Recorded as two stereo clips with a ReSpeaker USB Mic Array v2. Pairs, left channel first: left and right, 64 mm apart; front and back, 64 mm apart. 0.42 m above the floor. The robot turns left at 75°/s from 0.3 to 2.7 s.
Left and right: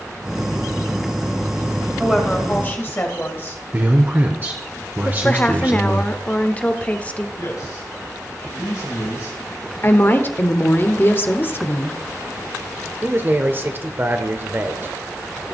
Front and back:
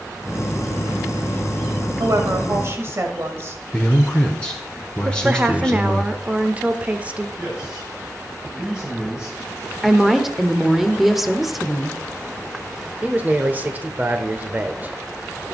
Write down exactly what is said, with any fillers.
However, all she said was, "The young prince, why for half an hour or until pasty." Yes. The reason is, I might, in the morning, be of service to them. He was nearly sixty-five years of age.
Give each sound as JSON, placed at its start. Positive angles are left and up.
{"t": 2.0, "sound": "a woman speaking", "azimuth_deg": -170, "distance_m": 2.0}
{"t": 3.7, "sound": "a man speaking", "azimuth_deg": -65, "distance_m": 1.0}
{"t": 5.0, "sound": "a woman speaking", "azimuth_deg": 130, "distance_m": 0.8}
{"t": 7.4, "sound": "a man speaking", "azimuth_deg": 105, "distance_m": 5.5}
{"t": 9.8, "sound": "a woman speaking", "azimuth_deg": 95, "distance_m": 0.9}
{"t": 13.0, "sound": "a man speaking", "azimuth_deg": -130, "distance_m": 1.1}